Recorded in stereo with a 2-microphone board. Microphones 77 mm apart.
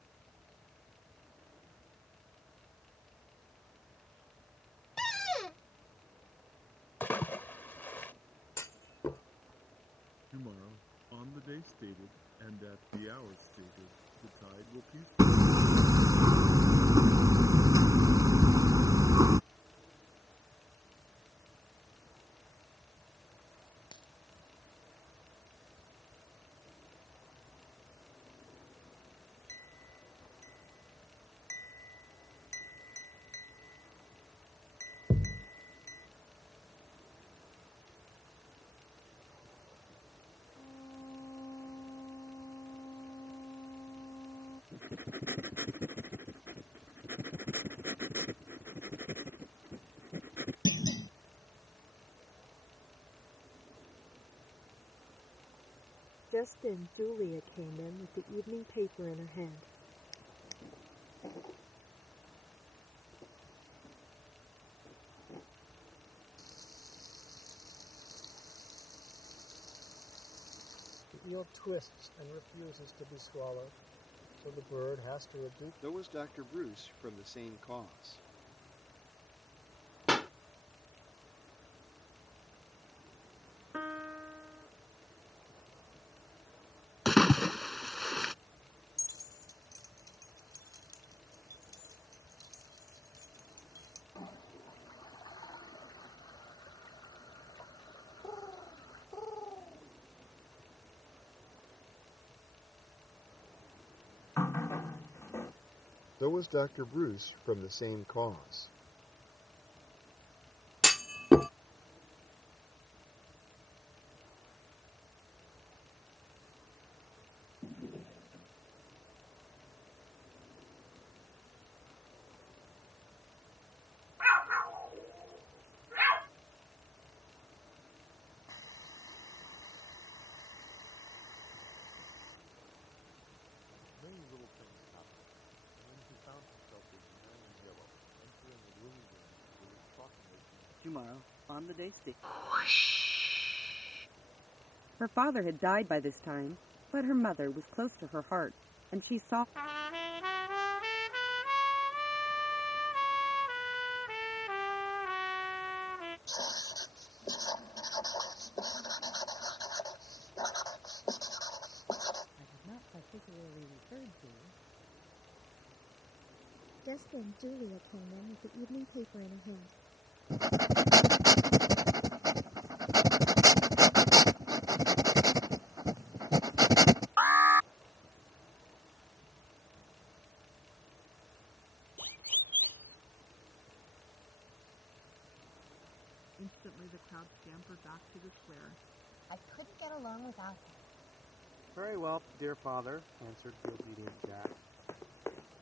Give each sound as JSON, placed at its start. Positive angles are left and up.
{"t": 5.0, "sound": "a cupboard door", "side_deg": 10}
{"t": 7.0, "sound": "a splash", "side_deg": 25}
{"t": 8.6, "sound": "a clunk", "side_deg": 40}
{"t": 10.3, "sound": "a man speaking", "side_deg": -35}
{"t": 15.2, "sound": "hammering", "side_deg": -50}
{"t": 23.9, "sound": "a dropped coin", "side_deg": 70}
{"t": 29.5, "sound": "a clink", "side_deg": 35}
{"t": 35.1, "sound": "a thud", "side_deg": -75}
{"t": 40.5, "sound": "a violin", "side_deg": 50}
{"t": 44.7, "sound": "breathing", "side_deg": -30}
{"t": 50.6, "sound": "a clunk", "side_deg": 70}
{"t": 56.3, "sound": "a woman speaking", "side_deg": 40}
{"t": 60.1, "sound": "a drawer", "side_deg": 45}
{"t": 66.4, "sound": "a running tap", "side_deg": 55}
{"t": 71.1, "sound": "a man speaking", "side_deg": 70}
{"t": 75.8, "sound": "a man speaking", "side_deg": 5}
{"t": 80.1, "sound": "a pop", "side_deg": -10}
{"t": 83.7, "sound": "a piano", "side_deg": -20}
{"t": 87.0, "sound": "a splash", "side_deg": 10}
{"t": 89.0, "sound": "keys jangling", "side_deg": 60}
{"t": 94.2, "sound": "a toilet flushing", "side_deg": 60}
{"t": 98.2, "sound": "a bird", "side_deg": 55}
{"t": 104.4, "sound": "a running tap", "side_deg": 35}
{"t": 106.2, "sound": "a man speaking", "side_deg": 65}
{"t": 110.8, "sound": "a clunk", "side_deg": -5}
{"t": 117.6, "sound": "a drawer", "side_deg": 20}
{"t": 124.2, "sound": "an explosion", "side_deg": -25}
{"t": 128.5, "sound": "a hiss", "side_deg": 50}
{"t": 134.0, "sound": "a man speaking", "side_deg": 65}
{"t": 140.8, "sound": "a man speaking", "side_deg": -30}
{"t": 142.2, "sound": "a whoosh", "side_deg": 0}
{"t": 145.0, "sound": "a woman speaking", "side_deg": -30}
{"t": 149.6, "sound": "a trumpet", "side_deg": -10}
{"t": 156.3, "sound": "writing", "side_deg": 60}
{"t": 162.4, "sound": "a man speaking", "side_deg": 35}
{"t": 166.8, "sound": "a woman speaking", "side_deg": 55}
{"t": 170.3, "sound": "breathing", "side_deg": -50}
{"t": 177.2, "sound": "an alarm", "side_deg": -30}
{"t": 182.0, "sound": "a siren", "side_deg": 25}
{"t": 186.4, "sound": "a woman speaking", "side_deg": 25}
{"t": 189.3, "sound": "a woman speaking", "side_deg": 70}
{"t": 191.8, "sound": "a man speaking", "side_deg": -50}
{"t": 193.6, "sound": "running footsteps", "side_deg": 35}